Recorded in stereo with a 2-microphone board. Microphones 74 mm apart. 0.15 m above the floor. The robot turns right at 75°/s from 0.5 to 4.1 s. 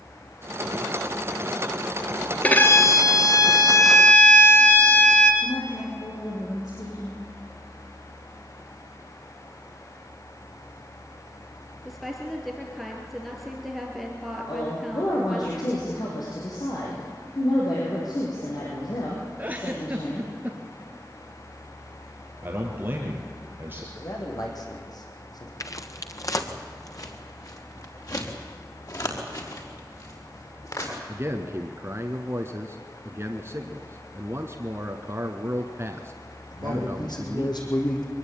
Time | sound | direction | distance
2.4 | a violin | 20° left | 2.5 m
5.4 | a woman speaking | 50° left (ahead or behind) | 7 m
11.8 | a woman speaking | centre (ahead or behind) | 3 m
14.5 | a woman speaking | 65° left (ahead or behind) | 7 m
19.4 | a giggle | 25° right (ahead or behind) | 2.5 m
22.4 | a man speaking | 30° right (ahead or behind) | 3.5 m
23.9 | a man speaking | 65° left (ahead or behind) | 6 m
25.6 | footsteps | 50° left (ahead or behind) | 1.8 m
31.1 | a man speaking | 35° right (ahead or behind) | 1.4 m
36.5 | a man speaking | 80° left | 6 m